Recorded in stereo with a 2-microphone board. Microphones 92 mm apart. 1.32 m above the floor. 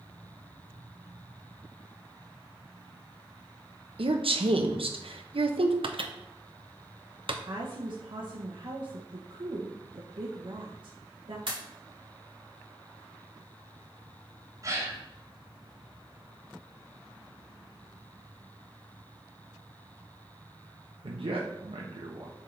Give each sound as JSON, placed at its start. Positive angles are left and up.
{"t": 4.0, "sound": "a woman speaking", "side_deg": -75, "distance_m": 0.9}
{"t": 5.8, "sound": "a microwave", "side_deg": -70, "distance_m": 0.6}
{"t": 7.5, "sound": "a woman speaking", "side_deg": -60, "distance_m": 1.0}
{"t": 11.5, "sound": "a pop", "side_deg": -65, "distance_m": 2.0}
{"t": 14.6, "sound": "a gasp", "side_deg": -40, "distance_m": 1.5}
{"t": 21.0, "sound": "a man speaking", "side_deg": -75, "distance_m": 1.0}